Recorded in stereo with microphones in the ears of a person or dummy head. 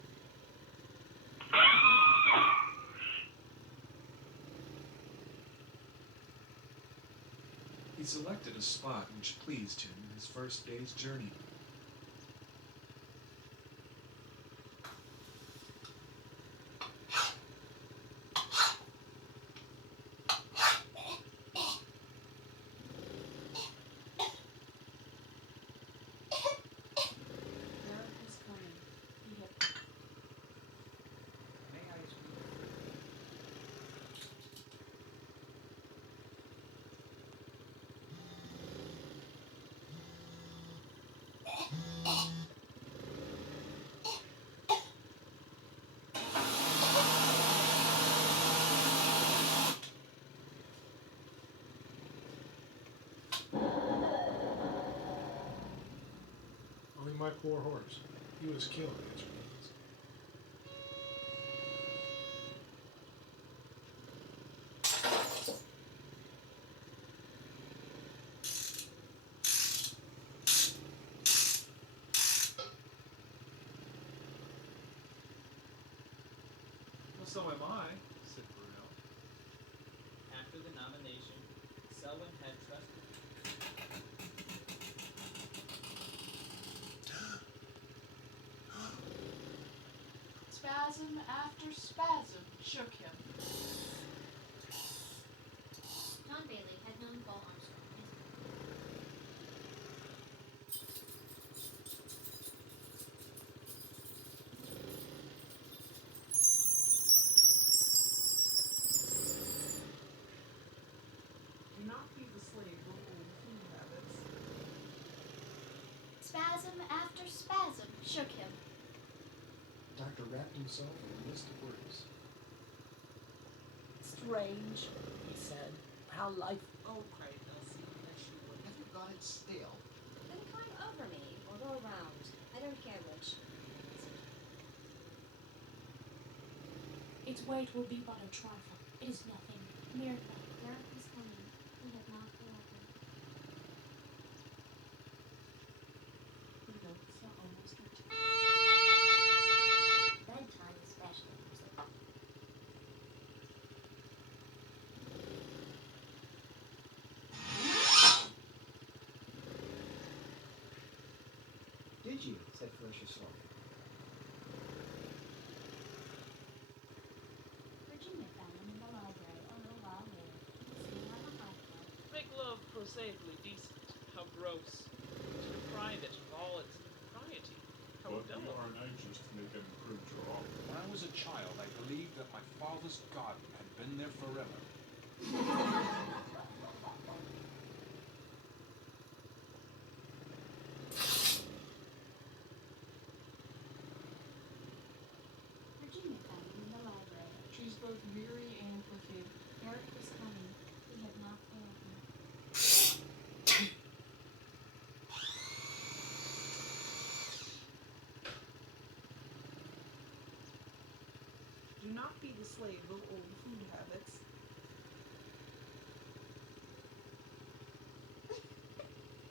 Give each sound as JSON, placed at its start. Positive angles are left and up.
{"t": 1.4, "sound": "a scream", "side_deg": 5, "distance_m": 1.0}
{"t": 8.0, "sound": "a man speaking", "side_deg": -10, "distance_m": 1.3}
{"t": 14.8, "sound": "writing", "side_deg": 0, "distance_m": 1.6}
{"t": 20.9, "sound": "a cough", "side_deg": 5, "distance_m": 1.2}
{"t": 27.8, "sound": "a woman speaking", "side_deg": 30, "distance_m": 0.6}
{"t": 29.6, "sound": "dishes clattering", "side_deg": -5, "distance_m": 1.9}
{"t": 31.7, "sound": "a man speaking", "side_deg": -40, "distance_m": 0.9}
{"t": 34.1, "sound": "a crack", "side_deg": -10, "distance_m": 1.4}
{"t": 38.1, "sound": "a phone buzzing", "side_deg": -30, "distance_m": 1.2}
{"t": 41.5, "sound": "a cough", "side_deg": 65, "distance_m": 1.2}
{"t": 46.1, "sound": "a hair dryer", "side_deg": -30, "distance_m": 0.9}
{"t": 49.8, "sound": "a squeak", "side_deg": 10, "distance_m": 1.1}
{"t": 53.5, "sound": "an explosion", "side_deg": 45, "distance_m": 1.4}
{"t": 57.0, "sound": "a man speaking", "side_deg": 55, "distance_m": 0.7}
{"t": 60.6, "sound": "a violin", "side_deg": -75, "distance_m": 0.6}
{"t": 64.8, "sound": "breaking glass", "side_deg": -10, "distance_m": 1.3}
{"t": 68.4, "sound": "a rattle", "side_deg": 50, "distance_m": 0.6}
{"t": 72.6, "sound": "a cowbell", "side_deg": -40, "distance_m": 0.6}
{"t": 77.2, "sound": "a man speaking", "side_deg": -85, "distance_m": 0.7}
{"t": 80.3, "sound": "a man speaking", "side_deg": 15, "distance_m": 0.7}
{"t": 83.1, "sound": "a zipper", "side_deg": 15, "distance_m": 1.6}
{"t": 87.0, "sound": "a gasp", "side_deg": 70, "distance_m": 0.6}
{"t": 90.5, "sound": "a woman speaking", "side_deg": 30, "distance_m": 1.4}
{"t": 93.4, "sound": "cutlery clinking", "side_deg": -5, "distance_m": 1.2}
{"t": 96.2, "sound": "a woman speaking", "side_deg": -15, "distance_m": 1.1}
{"t": 100.7, "sound": "keys jangling", "side_deg": -20, "distance_m": 1.0}
{"t": 106.3, "sound": "a chime", "side_deg": -75, "distance_m": 1.2}
{"t": 111.7, "sound": "a woman speaking", "side_deg": -5, "distance_m": 1.7}
{"t": 116.2, "sound": "a woman speaking", "side_deg": 50, "distance_m": 0.7}
{"t": 119.9, "sound": "a man speaking", "side_deg": 45, "distance_m": 1.3}
{"t": 124.0, "sound": "a man speaking", "side_deg": 15, "distance_m": 0.6}
{"t": 126.8, "sound": "a woman speaking", "side_deg": -60, "distance_m": 0.6}
{"t": 128.6, "sound": "a man speaking", "side_deg": 5, "distance_m": 1.6}
{"t": 130.3, "sound": "a woman speaking", "side_deg": -10, "distance_m": 0.9}
{"t": 137.3, "sound": "a woman speaking", "side_deg": -35, "distance_m": 0.7}
{"t": 140.6, "sound": "a woman speaking", "side_deg": 5, "distance_m": 1.6}
{"t": 146.7, "sound": "a woman speaking", "side_deg": 15, "distance_m": 1.0}
{"t": 148.1, "sound": "a violin", "side_deg": -5, "distance_m": 0.7}
{"t": 150.2, "sound": "a woman speaking", "side_deg": -20, "distance_m": 1.2}
{"t": 151.8, "sound": "a thud", "side_deg": 45, "distance_m": 1.4}
{"t": 157.3, "sound": "a zipper", "side_deg": -20, "distance_m": 1.0}
{"t": 162.0, "sound": "a man speaking", "side_deg": -20, "distance_m": 1.2}
{"t": 167.9, "sound": "a woman speaking", "side_deg": 0, "distance_m": 1.6}
{"t": 172.1, "sound": "a woman speaking", "side_deg": 5, "distance_m": 0.5}
{"t": 178.1, "sound": "a man speaking", "side_deg": 45, "distance_m": 1.1}
{"t": 180.7, "sound": "a man speaking", "side_deg": -15, "distance_m": 0.5}
{"t": 185.2, "sound": "laughter", "side_deg": -5, "distance_m": 1.6}
{"t": 190.9, "sound": "tearing paper", "side_deg": 50, "distance_m": 0.9}
{"t": 195.8, "sound": "a woman speaking", "side_deg": -40, "distance_m": 0.9}
{"t": 197.5, "sound": "a woman speaking", "side_deg": 5, "distance_m": 1.6}
{"t": 199.6, "sound": "a woman speaking", "side_deg": -5, "distance_m": 1.6}
{"t": 202.5, "sound": "breathing", "side_deg": 60, "distance_m": 0.8}
{"t": 205.1, "sound": "a blender", "side_deg": -20, "distance_m": 0.8}
{"t": 208.2, "sound": "a thud", "side_deg": 0, "distance_m": 1.3}
{"t": 211.8, "sound": "a woman speaking", "side_deg": -80, "distance_m": 0.6}
{"t": 218.3, "sound": "laughter", "side_deg": 70, "distance_m": 0.5}